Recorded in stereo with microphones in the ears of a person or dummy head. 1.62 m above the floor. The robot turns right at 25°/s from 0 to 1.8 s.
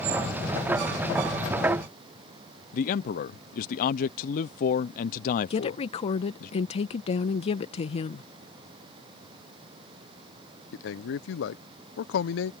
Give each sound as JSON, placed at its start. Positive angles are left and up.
{"t": 2.7, "sound": "a man speaking", "side_deg": 50}
{"t": 5.5, "sound": "a woman speaking", "side_deg": 35}
{"t": 10.7, "sound": "a man speaking", "side_deg": 80}